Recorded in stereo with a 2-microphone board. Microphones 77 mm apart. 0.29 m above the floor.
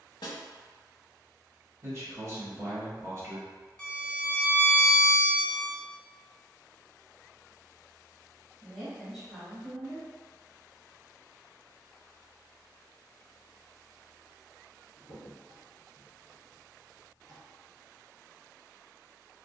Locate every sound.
0.2 s a snare drum: 65° left (ahead or behind), 0.5 m
1.8 s a man speaking: 35° right (ahead or behind), 1.2 m
3.8 s a violin: 15° left (ahead or behind), 0.9 m
8.6 s a woman speaking: 5° left (ahead or behind), 1.1 m
15.0 s a crack: 60° right (ahead or behind), 1.6 m